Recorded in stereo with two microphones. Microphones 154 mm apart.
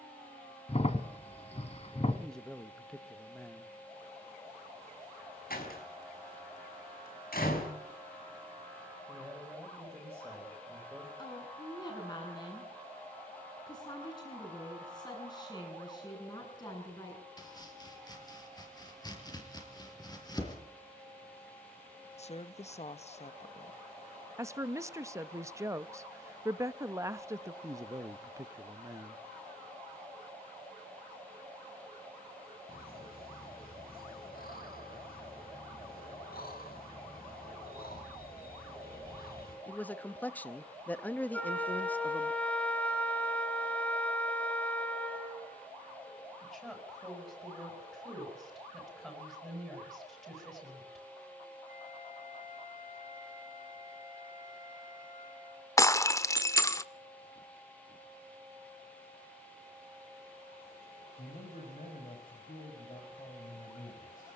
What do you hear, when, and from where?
0.7 s a crack: 40° left (ahead or behind), 1.4 m
2.2 s a man speaking: 5° left (ahead or behind), 1.1 m
5.5 s a door slam: 75° left (ahead or behind), 5 m
9.1 s a man speaking: 5° right (ahead or behind), 4.5 m
11.2 s a woman speaking: 25° left (ahead or behind), 7.5 m
17.4 s chopping: 25° left (ahead or behind), 4.5 m
22.2 s a woman speaking: 45° left (ahead or behind), 0.8 m
24.4 s a woman speaking: 20° right (ahead or behind), 0.7 m
27.6 s a man speaking: 20° right (ahead or behind), 0.8 m
32.7 s laughter: 80° left, 6 m
39.7 s a man speaking: 10° left (ahead or behind), 0.8 m
41.3 s a flute: 10° left (ahead or behind), 1.9 m
46.4 s a woman speaking: 5° left (ahead or behind), 6 m
51.7 s a flute: 60° left (ahead or behind), 8.5 m
55.8 s breaking glass: 20° left (ahead or behind), 0.8 m
61.2 s a man speaking: 60° left (ahead or behind), 5 m